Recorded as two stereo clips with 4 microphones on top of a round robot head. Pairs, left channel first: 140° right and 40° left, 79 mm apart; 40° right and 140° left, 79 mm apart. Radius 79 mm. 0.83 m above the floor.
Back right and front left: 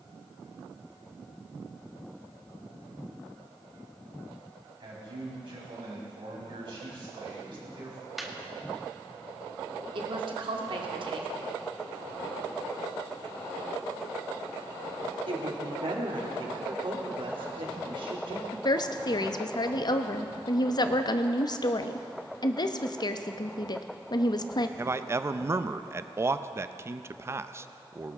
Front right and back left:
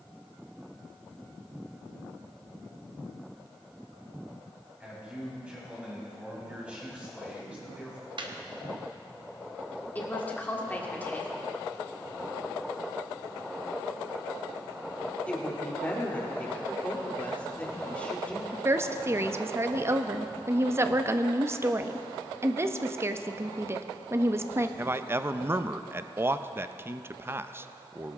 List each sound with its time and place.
4.8 s a man speaking: 65° left, 5.5 m
8.2 s laughter: 130° left, 1.7 m
9.9 s a woman speaking: 30° left, 2 m
15.3 s a woman speaking: 30° left, 3 m
18.5 s a woman speaking: 165° right, 0.9 m
24.8 s a man speaking: 90° left, 0.7 m